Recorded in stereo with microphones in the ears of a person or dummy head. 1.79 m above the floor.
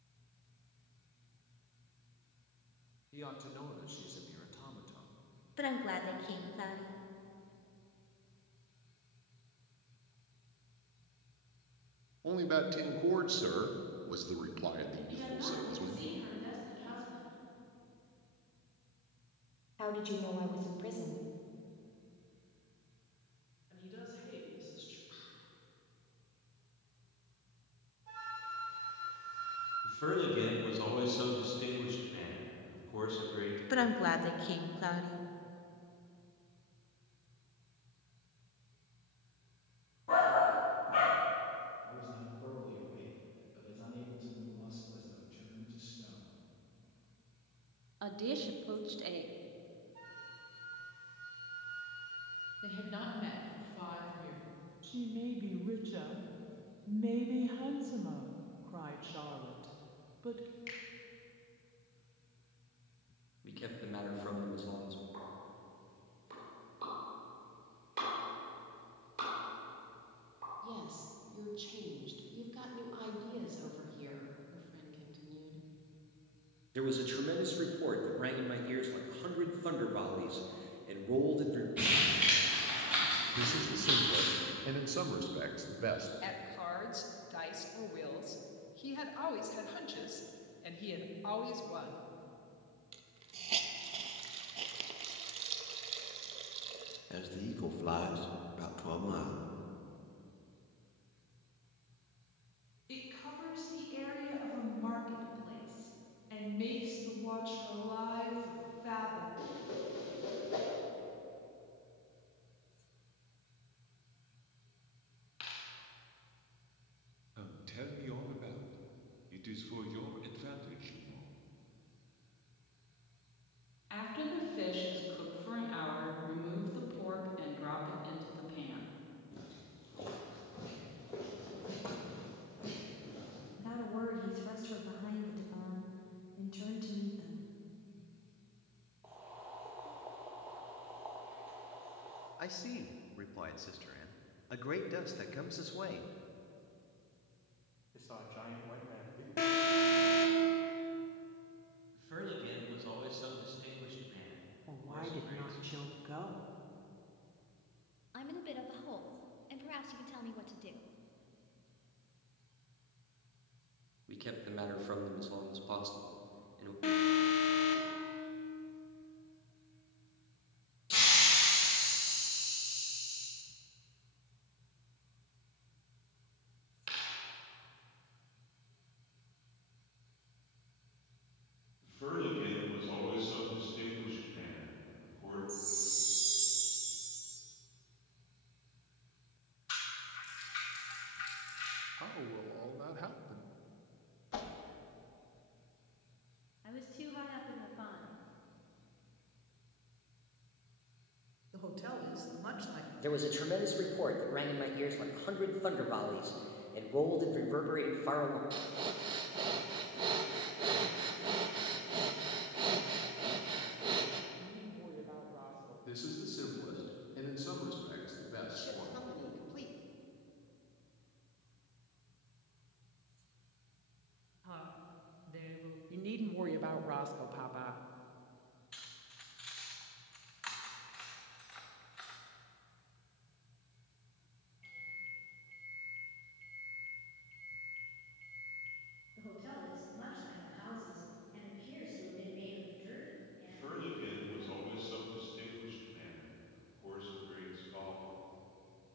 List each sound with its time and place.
3.1 s a man speaking: 10° left (ahead or behind), 1.0 m
5.6 s a woman speaking: 35° left (ahead or behind), 0.6 m
12.2 s a man speaking: 70° right (ahead or behind), 0.7 m
15.1 s a woman speaking: 70° right (ahead or behind), 3.5 m
19.8 s a woman speaking: 25° left (ahead or behind), 0.8 m
23.7 s a woman speaking: 35° left (ahead or behind), 3 m
25.1 s whispering: 75° left (ahead or behind), 1.9 m
28.1 s a flute: 60° right (ahead or behind), 3 m
29.8 s a man speaking: 75° left (ahead or behind), 1.5 m
33.7 s a woman speaking: 55° left (ahead or behind), 0.6 m
40.1 s a shout: 25° left (ahead or behind), 0.7 m
41.9 s a man speaking: 40° left (ahead or behind), 2.5 m
48.0 s a woman speaking: 70° right (ahead or behind), 0.6 m
50.0 s a flute: 70° right (ahead or behind), 3 m
52.6 s a woman speaking: 40° left (ahead or behind), 2.0 m
54.8 s a woman speaking: 20° right (ahead or behind), 0.6 m
60.7 s a finger snap: 45° left (ahead or behind), 1.6 m
63.4 s a man speaking: 60° left (ahead or behind), 1.5 m
65.1 s a pop: 50° right (ahead or behind), 3.5 m
70.6 s a woman speaking: 30° right (ahead or behind), 1.5 m
76.8 s a man speaking: 40° right (ahead or behind), 0.8 m
81.8 s crumpling: 15° right (ahead or behind), 3 m
83.3 s a man speaking: 45° right (ahead or behind), 0.7 m
86.2 s a woman speaking: 70° left (ahead or behind), 0.9 m
92.9 s a hiss: 35° right (ahead or behind), 0.5 m
97.1 s a man speaking: 45° left (ahead or behind), 1.0 m
102.9 s a woman speaking: 50° left (ahead or behind), 1.5 m
109.4 s a whoosh: 65° left (ahead or behind), 1.7 m
115.4 s a dropped coin: 30° left (ahead or behind), 1.3 m
117.4 s a man speaking: 55° right (ahead or behind), 0.9 m
123.9 s a woman speaking: 60° left (ahead or behind), 3 m
129.3 s footsteps: 20° left (ahead or behind), 1.9 m; by 133.5 s 5° left (ahead or behind), 4 m
133.6 s a woman speaking: 70° left (ahead or behind), 1.0 m
139.0 s boiling: 15° right (ahead or behind), 0.9 m
142.4 s a man speaking: 50° left (ahead or behind), 0.6 m
147.9 s a man speaking: 15° left (ahead or behind), 1.5 m
149.4 s an alarm: 45° left (ahead or behind), 1.0 m
151.9 s a man speaking: 70° right (ahead or behind), 1.7 m
154.7 s a woman speaking: 10° right (ahead or behind), 0.5 m
158.1 s a woman speaking: 35° left (ahead or behind), 0.7 m
164.1 s a man speaking: 70° right (ahead or behind), 0.9 m
166.8 s an alarm: 30° left (ahead or behind), 0.9 m
170.9 s a hiss: 25° left (ahead or behind), 3.5 m
176.9 s a dropped coin: 30° right (ahead or behind), 1.6 m
181.8 s a man speaking: 40° left (ahead or behind), 3.5 m
185.5 s a chime: 30° right (ahead or behind), 0.9 m
189.7 s a rattle: 70° left (ahead or behind), 2.5 m
192.0 s a man speaking: 70° right (ahead or behind), 0.5 m
194.3 s a whoosh: 75° left (ahead or behind), 0.8 m
196.6 s a woman speaking: 40° left (ahead or behind), 0.6 m
201.5 s a woman speaking: 65° right (ahead or behind), 1.1 m
203.0 s a man speaking: 10° left (ahead or behind), 1.0 m
208.5 s breathing: 30° right (ahead or behind), 0.5 m
214.3 s a woman speaking: 25° right (ahead or behind), 0.9 m
215.8 s a man speaking: 70° left (ahead or behind), 1.7 m
218.5 s a man speaking: 70° left (ahead or behind), 1.1 m
224.4 s a woman speaking: 55° right (ahead or behind), 0.9 m
225.9 s a woman speaking: 45° right (ahead or behind), 0.5 m
228.7 s cutlery clinking: centre (ahead or behind), 1.1 m
234.6 s a microwave: 5° right (ahead or behind), 2 m
239.2 s a woman speaking: 5° left (ahead or behind), 3 m
243.4 s a man speaking: 40° left (ahead or behind), 3.5 m